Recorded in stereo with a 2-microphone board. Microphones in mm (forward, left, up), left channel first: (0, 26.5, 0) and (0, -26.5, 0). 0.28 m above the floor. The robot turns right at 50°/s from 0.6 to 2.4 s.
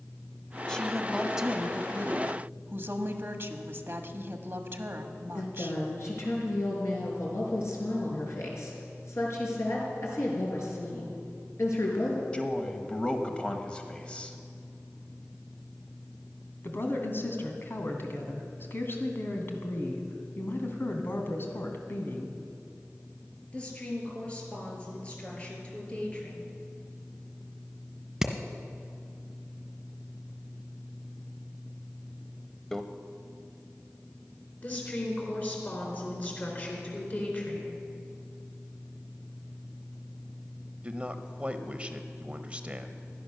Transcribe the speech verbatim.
She had loved him but little, whose only virtue was that he had loved her And much. uh, she turned to the old man with a lovely smile on her face, such, he said, as he had never seen. And through both joy broke upon his face. The brother and sister cowered together, scarcely daring to breathe. You might have heard Barbara's heart beating. This dream corresponds in its structure to a daydream. This dream corresponds in its structure to a daydream. Did not quite wish it, you understand.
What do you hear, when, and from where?
0.7 s a woman speaking: 160° left, 1.4 m; by 5.8 s 115° right, 1.4 m
5.3 s a woman speaking: 60° left (ahead or behind), 5 m
12.3 s a man speaking: 20° left (ahead or behind), 1.5 m
16.6 s a woman speaking: 45° left (ahead or behind), 2 m
23.5 s a woman speaking: 20° left (ahead or behind), 4 m
28.2 s hammering: 10° right (ahead or behind), 1.5 m
32.7 s a microwave: 10° left (ahead or behind), 0.8 m
34.6 s a woman speaking: 35° left (ahead or behind), 4 m
40.8 s a man speaking: 20° right (ahead or behind), 0.9 m